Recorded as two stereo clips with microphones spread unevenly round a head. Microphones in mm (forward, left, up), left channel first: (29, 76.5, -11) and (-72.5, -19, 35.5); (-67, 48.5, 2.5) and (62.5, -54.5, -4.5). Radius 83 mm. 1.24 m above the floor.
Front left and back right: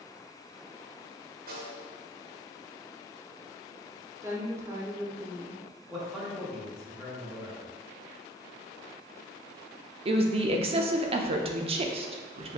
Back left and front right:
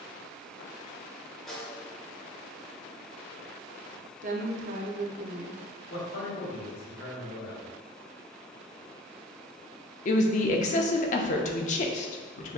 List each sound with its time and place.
1.5 s a snare drum: 130° right, 1.0 m
4.2 s a woman speaking: 55° right, 0.6 m
5.9 s a man speaking: 135° left, 1.6 m
10.1 s a woman speaking: 170° left, 0.6 m